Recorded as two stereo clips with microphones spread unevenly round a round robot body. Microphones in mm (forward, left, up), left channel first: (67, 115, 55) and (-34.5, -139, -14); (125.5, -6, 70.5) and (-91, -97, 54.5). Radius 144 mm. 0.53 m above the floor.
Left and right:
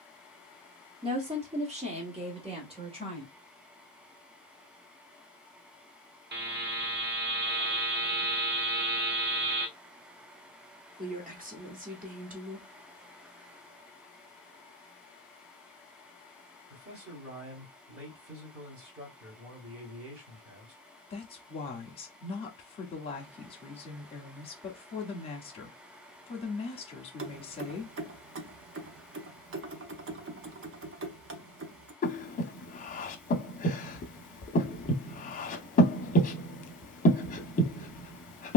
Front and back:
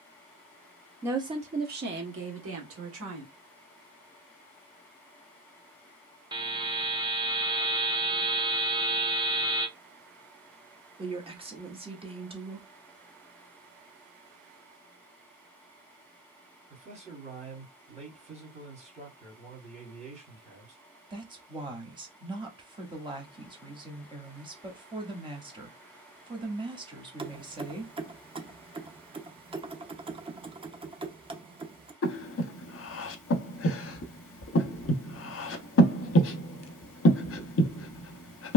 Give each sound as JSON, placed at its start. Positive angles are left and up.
{"t": 1.0, "sound": "a woman speaking", "azimuth_deg": -85, "distance_m": 0.7}
{"t": 6.3, "sound": "a buzzer", "azimuth_deg": -90, "distance_m": 0.8}
{"t": 11.0, "sound": "a woman speaking", "azimuth_deg": -105, "distance_m": 1.1}
{"t": 16.7, "sound": "a man speaking", "azimuth_deg": -105, "distance_m": 1.7}
{"t": 21.1, "sound": "a woman speaking", "azimuth_deg": 150, "distance_m": 1.0}
{"t": 27.2, "sound": "keys jangling", "azimuth_deg": -90, "distance_m": 0.6}
{"t": 32.0, "sound": "breathing", "azimuth_deg": -5, "distance_m": 0.6}